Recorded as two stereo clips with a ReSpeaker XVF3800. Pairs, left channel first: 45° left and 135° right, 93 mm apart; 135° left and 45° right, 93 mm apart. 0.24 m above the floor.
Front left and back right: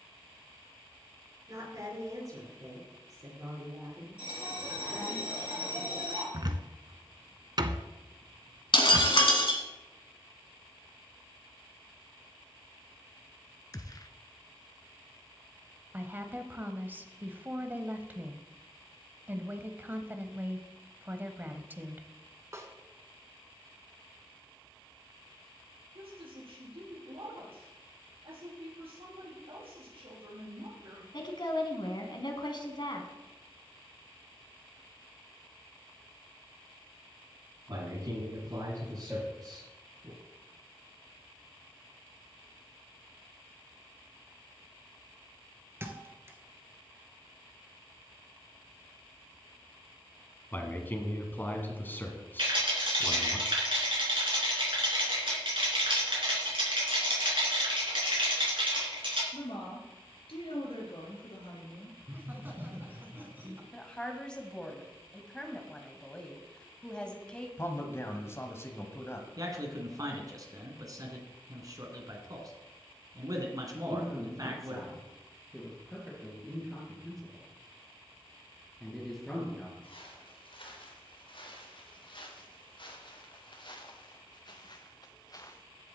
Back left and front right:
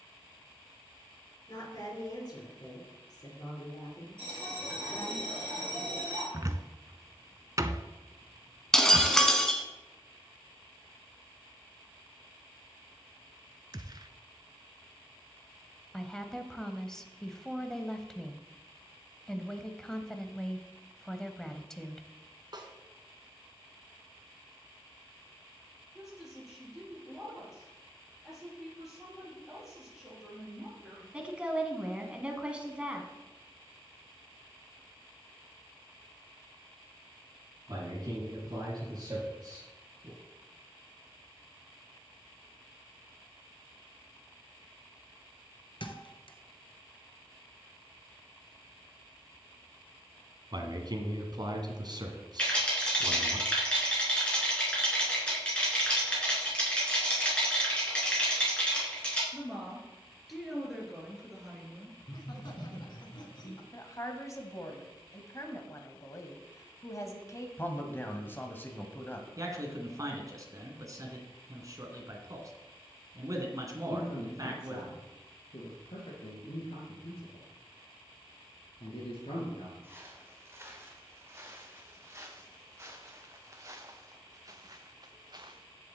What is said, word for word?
Not bad answer, Kate, said Molly, laughing. Right on it. I had their promise before they left me, and waited confidently for their gratitude. Just as if she didn't love us. As if we were somebody else's children and not her. They could go anywhere and no questions asked. By making it apply to the surface. By making it apply to the surface. One more. Mama, do you know where they're going for the honeymoon? That harbors a boarder, a permanent one, I believe, who has a cape. Tom looked down and saw the signal put up. He actually couldn't find it just then, but sent it him shortly by post. And with it much more, in fact, what it was perfectly incomprehensible. And it is from God.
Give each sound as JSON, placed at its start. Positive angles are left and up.
{"t": 1.5, "sound": "a woman speaking", "azimuth_deg": 180, "distance_m": 4.5}
{"t": 4.2, "sound": "a bell", "azimuth_deg": -110, "distance_m": 6.5}
{"t": 6.3, "sound": "a cupboard door", "azimuth_deg": -95, "distance_m": 0.7}
{"t": 8.7, "sound": "breaking glass", "azimuth_deg": 50, "distance_m": 1.5}
{"t": 13.7, "sound": "a gunshot", "azimuth_deg": -5, "distance_m": 0.8}
{"t": 15.9, "sound": "a woman speaking", "azimuth_deg": -150, "distance_m": 1.0}
{"t": 22.5, "sound": "a snare drum", "azimuth_deg": -80, "distance_m": 1.5}
{"t": 25.9, "sound": "a woman speaking", "azimuth_deg": -130, "distance_m": 6.5}
{"t": 31.1, "sound": "a woman speaking", "azimuth_deg": 30, "distance_m": 2.0}
{"t": 37.7, "sound": "a man speaking", "azimuth_deg": -85, "distance_m": 6.0}
{"t": 39.1, "sound": "a cowbell", "azimuth_deg": -45, "distance_m": 1.8}
{"t": 45.8, "sound": "a thud", "azimuth_deg": 160, "distance_m": 1.2}
{"t": 50.5, "sound": "a man speaking", "azimuth_deg": -20, "distance_m": 1.8}
{"t": 52.4, "sound": "a rattle", "azimuth_deg": -150, "distance_m": 4.0}
{"t": 59.3, "sound": "a woman speaking", "azimuth_deg": 45, "distance_m": 3.5}
{"t": 62.0, "sound": "laughter", "azimuth_deg": 160, "distance_m": 3.0}
{"t": 63.7, "sound": "a woman speaking", "azimuth_deg": 120, "distance_m": 1.5}
{"t": 67.6, "sound": "a man speaking", "azimuth_deg": 85, "distance_m": 1.5}
{"t": 69.4, "sound": "a man speaking", "azimuth_deg": -90, "distance_m": 2.5}
{"t": 73.9, "sound": "a man speaking", "azimuth_deg": 130, "distance_m": 4.0}
{"t": 79.8, "sound": "footsteps", "azimuth_deg": 25, "distance_m": 4.5}